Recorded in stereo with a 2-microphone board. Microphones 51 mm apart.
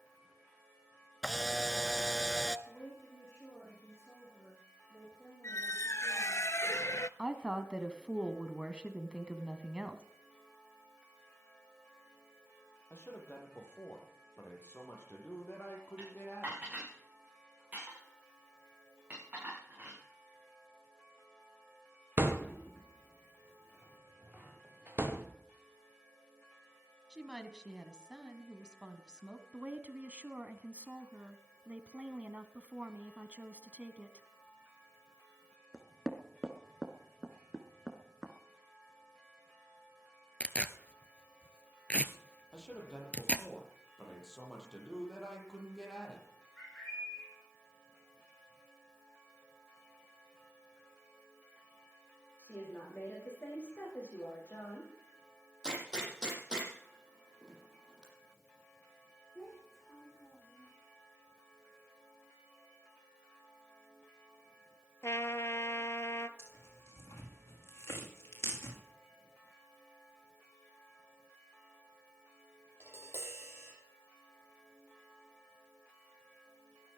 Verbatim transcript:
I thought that a fool would worship and think of nothing else. I should have done it before, but I had so much to do that I couldn't get at it. She might if she had a son who was fond of smoke. The way to reassure and console her lay plainly enough before me if I chose to take it. I should have done it before, but I had so much to do that I couldn't get at it. You've not made it the same step as you are, John.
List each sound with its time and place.
1.2 s a camera shutter: 5° left (ahead or behind), 0.9 m
2.7 s a woman speaking: 25° left (ahead or behind), 7.5 m
5.4 s a squeak: 75° left (ahead or behind), 0.5 m
7.2 s a woman speaking: 20° right (ahead or behind), 1.0 m
12.9 s a man speaking: 35° left (ahead or behind), 5 m
16.0 s dishes clattering: 30° right (ahead or behind), 8.5 m
22.2 s a thud: 40° right (ahead or behind), 3.5 m
27.1 s a woman speaking: 15° right (ahead or behind), 1.6 m
29.5 s a woman speaking: 30° right (ahead or behind), 1.2 m
35.7 s knocking: 10° right (ahead or behind), 1.7 m
40.4 s tearing paper: 25° left (ahead or behind), 1.0 m
42.5 s a man speaking: 5° left (ahead or behind), 6.5 m
46.6 s a bird: 10° left (ahead or behind), 7.5 m
52.4 s a woman speaking: 30° left (ahead or behind), 9.5 m
55.6 s a gunshot: 15° right (ahead or behind), 8 m
59.4 s a child speaking: 5° left (ahead or behind), 8 m
65.0 s a trumpet: 70° left (ahead or behind), 0.9 m
66.4 s tearing paper: 55° left (ahead or behind), 7.5 m
72.8 s tapping: 55° right (ahead or behind), 8 m